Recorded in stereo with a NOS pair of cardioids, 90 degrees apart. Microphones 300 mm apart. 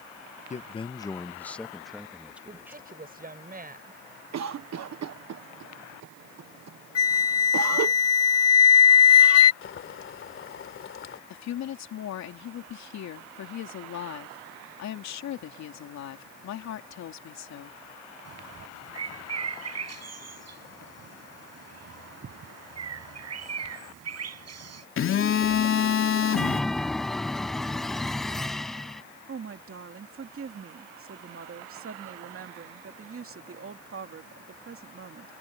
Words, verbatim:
Kip then joined his second tracking expedition. Ridiculous young man. A few minutes more and he will be here, for he is alive. I am sure that he is alive. My heart tells me so. Oh, my darling, forgive me, said the mother, suddenly remembering that the use of the old proverb at the present moment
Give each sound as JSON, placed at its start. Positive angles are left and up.
{"t": 0.5, "sound": "a man speaking", "azimuth_deg": 25}
{"t": 2.5, "sound": "a woman speaking", "azimuth_deg": -30}
{"t": 4.3, "sound": "a cough", "azimuth_deg": -60}
{"t": 7.0, "sound": "a flute", "azimuth_deg": 55}
{"t": 9.6, "sound": "boiling", "azimuth_deg": 45}
{"t": 11.3, "sound": "a woman speaking", "azimuth_deg": 65}
{"t": 18.2, "sound": "a bird", "azimuth_deg": -55}
{"t": 25.0, "sound": "a phone buzzing", "azimuth_deg": 45}
{"t": 26.3, "sound": "a chime", "azimuth_deg": 0}
{"t": 29.3, "sound": "a woman speaking", "azimuth_deg": -50}